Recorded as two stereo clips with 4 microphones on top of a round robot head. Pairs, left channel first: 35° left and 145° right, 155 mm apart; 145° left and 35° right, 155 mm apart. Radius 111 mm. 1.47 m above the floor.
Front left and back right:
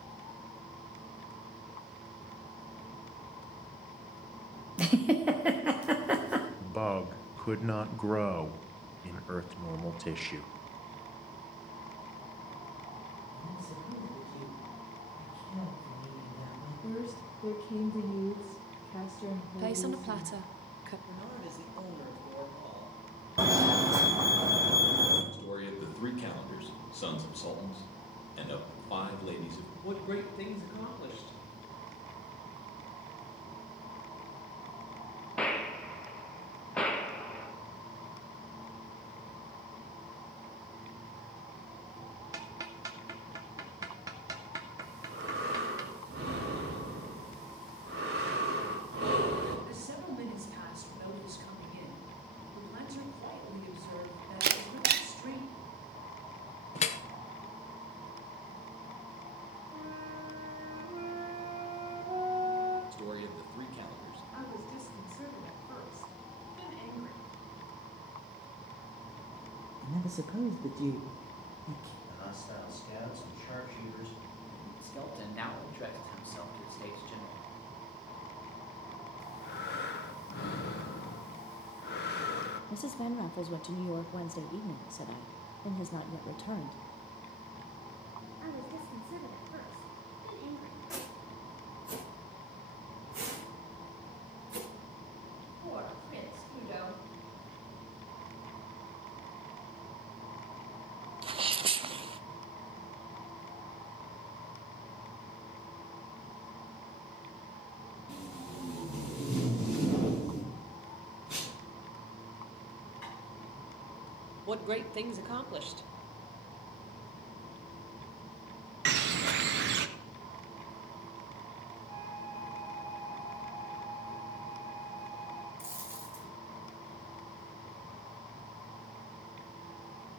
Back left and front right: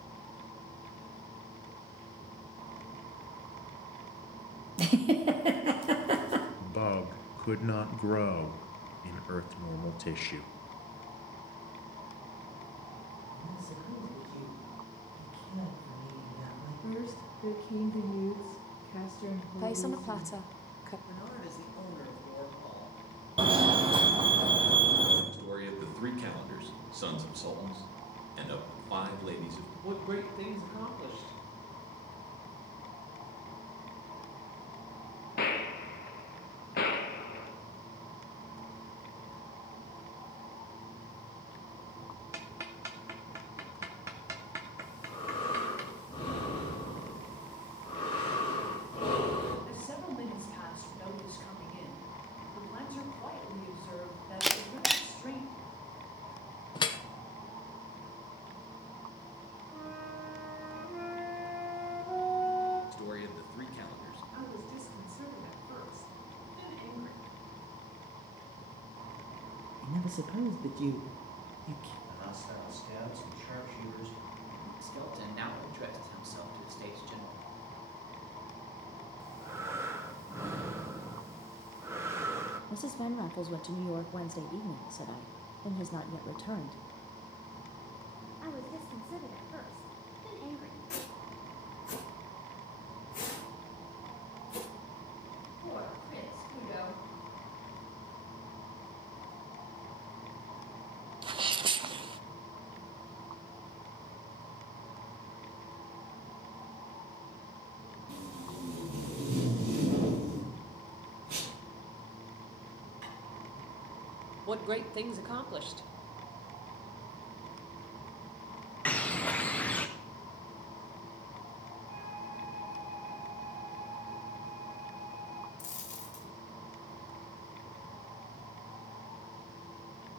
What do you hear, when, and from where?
4.8 s a giggle: 65° right, 0.9 m
6.6 s a man speaking: 125° left, 0.7 m
13.3 s a man speaking: 25° right, 6 m
16.8 s a woman speaking: 110° left, 1.6 m
19.6 s a woman speaking: 140° right, 0.7 m
21.1 s a man speaking: 160° left, 1.5 m
23.4 s a fire alarm: 80° right, 1.7 m
25.3 s a man speaking: 15° right, 2 m
29.8 s a woman speaking: 5° left, 1.9 m
35.4 s a gunshot: 120° left, 1.2 m
42.3 s ticking: 95° right, 0.5 m
44.8 s breathing: 155° right, 5 m
49.7 s a woman speaking: 135° right, 3.5 m
54.4 s a camera shutter: 125° right, 0.9 m
56.8 s dripping: 85° left, 0.6 m
59.7 s a flute: 115° right, 1.2 m
62.9 s a man speaking: 155° left, 1.4 m
64.3 s a woman speaking: 50° right, 4 m
69.8 s a man speaking: 75° right, 0.7 m
72.1 s a man speaking: 30° right, 6.5 m
74.8 s a man speaking: 45° right, 2.5 m
79.2 s breathing: 40° left, 1.1 m
82.7 s a woman speaking: 85° left, 0.5 m
88.4 s a woman speaking: 120° right, 1.1 m
90.9 s footsteps: 125° left, 3 m; by 94.7 s 155° right, 5 m
95.6 s a woman speaking: 170° left, 4.5 m
101.2 s a sneeze: 90° right, 0.7 m
108.1 s tape being pulled: 60° right, 6.5 m
113.0 s tapping: 45° right, 7.5 m
114.5 s a woman speaking: 95° right, 1.0 m
118.8 s a bird: 135° right, 0.6 m
121.9 s a flute: 25° right, 8 m
125.6 s a dropped coin: 145° left, 0.8 m